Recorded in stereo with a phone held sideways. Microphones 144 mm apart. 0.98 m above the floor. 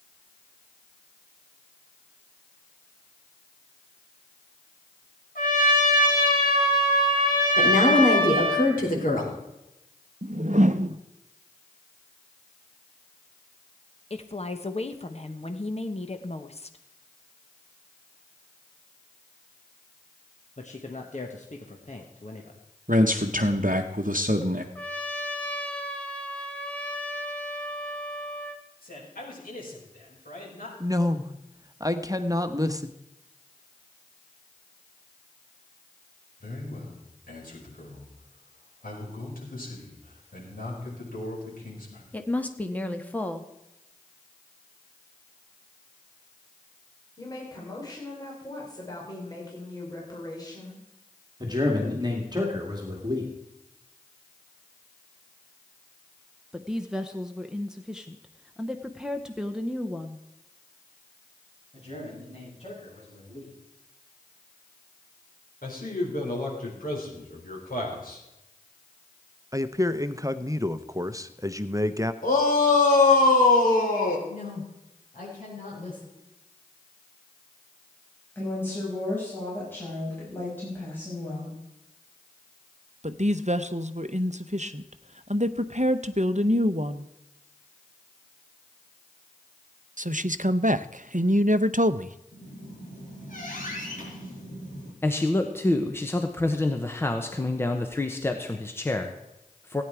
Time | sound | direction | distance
5.3 | a trumpet | 80° left | 6 m
7.6 | a woman speaking | 70° left (ahead or behind) | 3.5 m
10.2 | a whoosh | 55° right (ahead or behind) | 0.6 m
14.1 | a woman speaking | 45° left (ahead or behind) | 1.0 m
20.6 | a man speaking | 55° left (ahead or behind) | 1.3 m
22.9 | a man speaking | 60° right (ahead or behind) | 0.8 m
24.8 | a trumpet | 10° left (ahead or behind) | 1.2 m
28.8 | a man speaking | 80° left | 5.5 m
30.8 | a woman speaking | 25° right (ahead or behind) | 0.9 m
36.4 | a man speaking | 80° left | 5.5 m
42.1 | a woman speaking | 10° left (ahead or behind) | 1.1 m
47.2 | a woman speaking | 25° left (ahead or behind) | 3.5 m
51.4 | a man speaking | 30° right (ahead or behind) | 2 m
56.5 | a woman speaking | 5° right (ahead or behind) | 0.8 m
61.7 | a man speaking | 45° left (ahead or behind) | 8 m
65.6 | a man speaking | 80° left | 3.5 m
69.5 | a man speaking | 20° right (ahead or behind) | 0.7 m
72.2 | a shout | 70° left (ahead or behind) | 4 m
74.3 | a woman speaking | 80° left | 5 m
78.3 | a woman speaking | 15° left (ahead or behind) | 5.5 m
83.0 | a woman speaking | 55° right (ahead or behind) | 0.7 m
90.0 | a man speaking | 60° right (ahead or behind) | 0.5 m
92.3 | a squeak | 65° left (ahead or behind) | 4 m
95.0 | a man speaking | 15° left (ahead or behind) | 0.9 m